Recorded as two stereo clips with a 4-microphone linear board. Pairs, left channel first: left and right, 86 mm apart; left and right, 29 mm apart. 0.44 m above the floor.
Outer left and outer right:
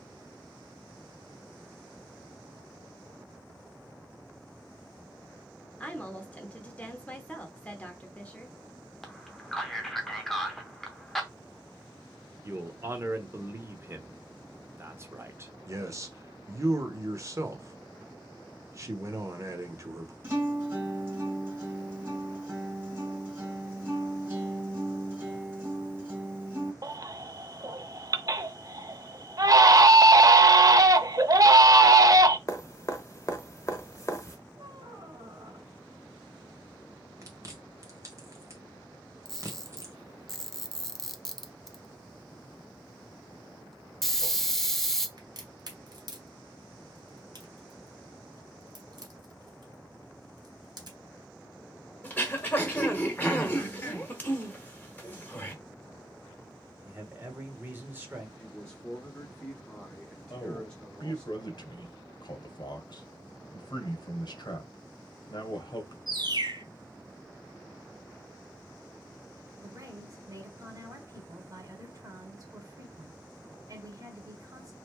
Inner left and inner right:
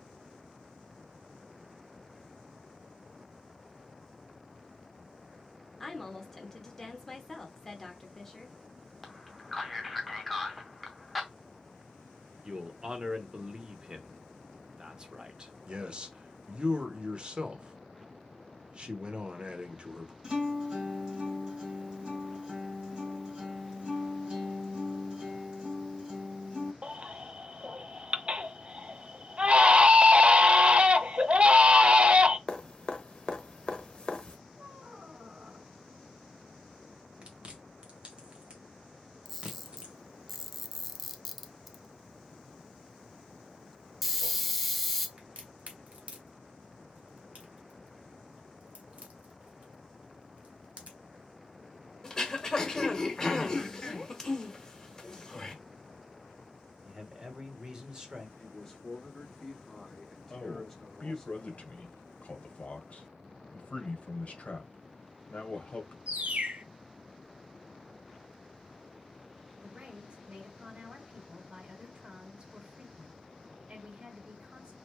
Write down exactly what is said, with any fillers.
I'm almost tempted to dance myself, said Doctor Fisher. Cleared for takeoff. You'll honor and believe him. That's right. Yes, you're yourself, she went on, adding to her. You have every reason to strike. It was four hundred feet high and terrorist oh, be a brother to me, called the fox, and free me from this trap. That will help. The raids made upon our people by other tribes were frequent, and we had to be constant.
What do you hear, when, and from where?
5.8 s a woman speaking: 15° left (ahead or behind), 1.1 m
9.0 s a man speaking: 5° left (ahead or behind), 0.7 m
12.4 s a man speaking: 30° right (ahead or behind), 0.8 m
15.7 s a man speaking: 35° right (ahead or behind), 0.9 m
20.2 s a guitar: 25° right (ahead or behind), 2.5 m
26.8 s a baby crying: 45° right (ahead or behind), 0.5 m
32.5 s dripping: 35° left (ahead or behind), 0.9 m
34.5 s a squeak: 60° right (ahead or behind), 1.6 m
37.2 s chewing: 40° right (ahead or behind), 1.4 m
39.2 s a camera shutter: 5° left (ahead or behind), 0.7 m
45.2 s a crack: 55° right (ahead or behind), 2.5 m
52.0 s throat clearing: 20° left (ahead or behind), 1.2 m
56.8 s a man speaking: 25° right (ahead or behind), 1.4 m
58.4 s a man speaking: 15° left (ahead or behind), 0.9 m
60.3 s a man speaking: 55° left (ahead or behind), 1.4 m
66.1 s a bird: 55° right (ahead or behind), 0.9 m
69.6 s a woman speaking: 40° right (ahead or behind), 1.6 m